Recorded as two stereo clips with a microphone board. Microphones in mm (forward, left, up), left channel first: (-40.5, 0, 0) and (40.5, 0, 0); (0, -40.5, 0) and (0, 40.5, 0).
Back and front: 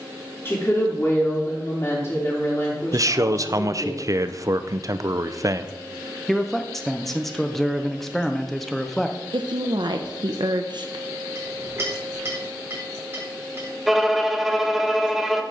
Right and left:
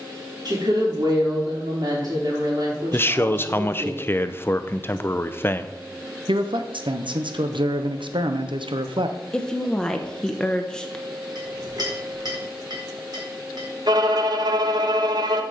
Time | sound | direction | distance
0.5 | a woman speaking | 125° left | 4 m
2.9 | a man speaking | 35° right | 0.7 m
6.3 | a man speaking | 95° left | 0.9 m
9.3 | a woman speaking | 10° right | 1.1 m
11.3 | a clink | 55° left | 4 m
13.9 | a violin | 85° left | 1.1 m